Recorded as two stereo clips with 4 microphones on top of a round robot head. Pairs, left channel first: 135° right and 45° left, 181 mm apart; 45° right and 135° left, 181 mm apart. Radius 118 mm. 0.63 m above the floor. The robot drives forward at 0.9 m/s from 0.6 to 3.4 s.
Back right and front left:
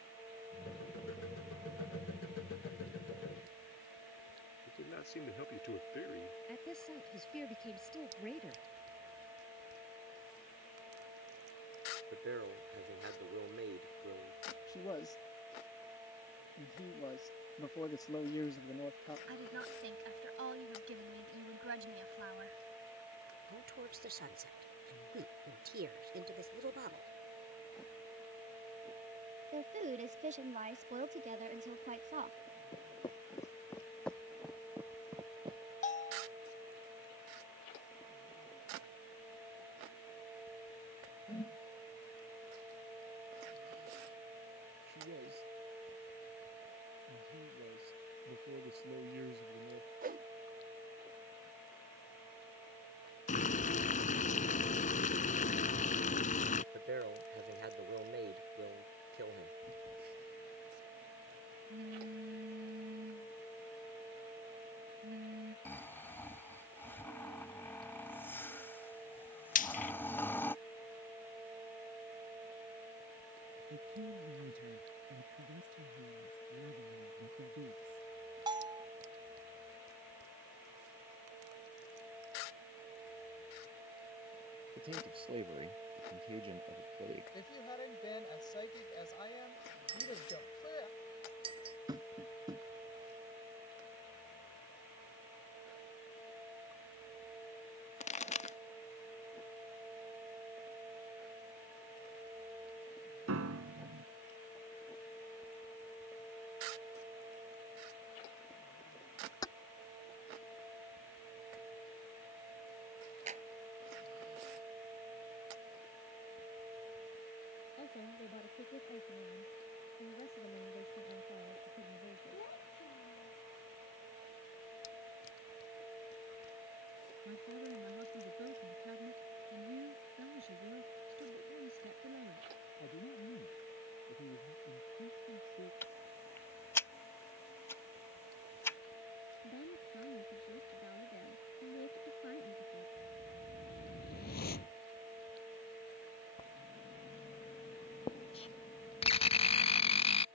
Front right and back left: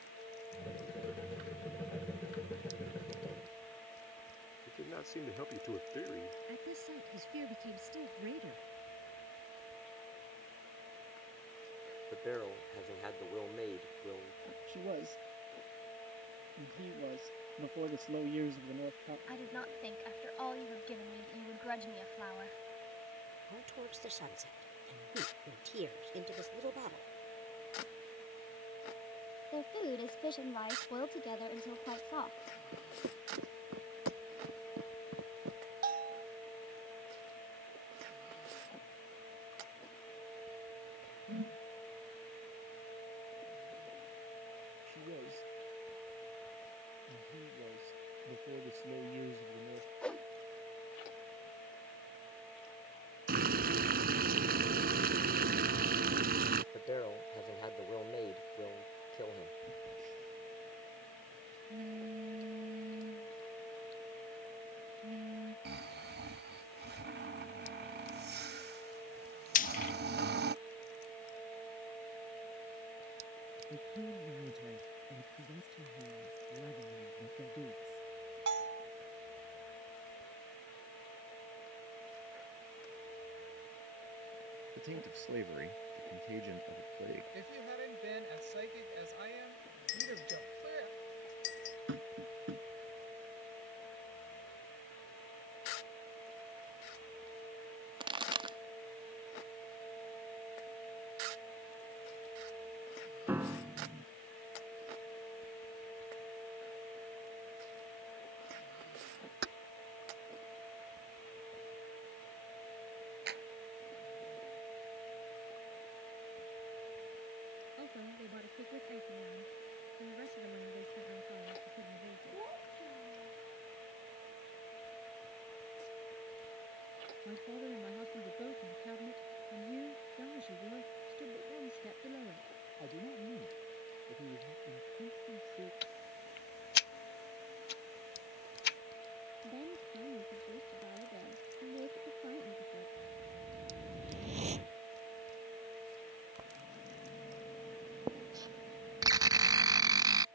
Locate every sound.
4.7 s a man speaking: 120° right
6.5 s a woman speaking: 140° left
12.1 s a man speaking: 40° left
14.7 s a man speaking: 160° left
19.3 s a woman speaking: 35° left
23.5 s a woman speaking: 80° left
29.5 s a woman speaking: 10° left
32.7 s footsteps: 165° left; by 35.6 s 110° left
35.8 s a bell: 175° left
41.3 s a whoosh: 160° left
44.9 s a man speaking: 80° left
50.0 s a whoosh: 35° left
53.3 s boiling: 175° left
56.7 s a man speaking: 20° left
59.6 s a phone buzzing: 85° left
65.7 s snoring: 150° left
69.5 s frying: 90° right
73.7 s a woman speaking: 45° left
78.5 s a bell: 115° left
84.8 s a man speaking: 110° left
87.3 s a woman speaking: 160° left
89.9 s a bell: 15° right
91.9 s tapping: 115° left
98.0 s a pop: 170° right
103.3 s a piano: 55° left
109.4 s keys jangling: 155° left
113.3 s a clap: 100° left
117.8 s a woman speaking: 170° left
122.3 s a child speaking: 160° right
127.2 s a woman speaking: 50° left
132.8 s a man speaking: 155° right
135.8 s ticking: 55° right
139.4 s a woman speaking: 165° right
143.0 s a whoosh: 170° right
146.4 s writing: 170° right